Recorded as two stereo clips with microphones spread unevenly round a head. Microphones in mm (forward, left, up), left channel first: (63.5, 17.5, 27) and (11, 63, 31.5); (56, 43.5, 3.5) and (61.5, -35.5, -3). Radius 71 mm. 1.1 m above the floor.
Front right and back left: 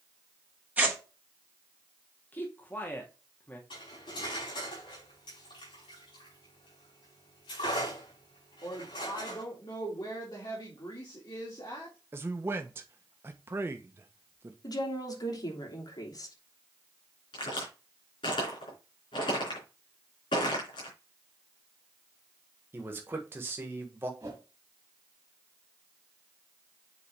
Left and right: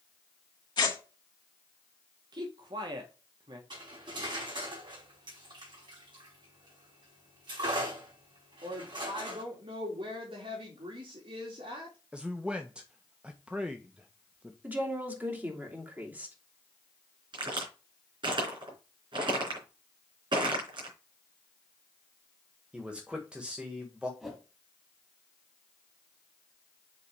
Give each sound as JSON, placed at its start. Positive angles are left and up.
{"t": 0.8, "sound": "tearing paper", "azimuth_deg": 70, "distance_m": 2.0}
{"t": 2.3, "sound": "a man speaking", "azimuth_deg": -105, "distance_m": 1.2}
{"t": 3.7, "sound": "cutlery clinking", "azimuth_deg": -65, "distance_m": 4.5}
{"t": 8.6, "sound": "a woman speaking", "azimuth_deg": -85, "distance_m": 2.0}
{"t": 12.1, "sound": "a man speaking", "azimuth_deg": -165, "distance_m": 0.7}
{"t": 14.6, "sound": "a woman speaking", "azimuth_deg": -20, "distance_m": 2.5}
{"t": 17.3, "sound": "a crack", "azimuth_deg": -65, "distance_m": 4.0}
{"t": 22.7, "sound": "a man speaking", "azimuth_deg": -160, "distance_m": 1.3}
{"t": 24.2, "sound": "a whoosh", "azimuth_deg": 180, "distance_m": 1.2}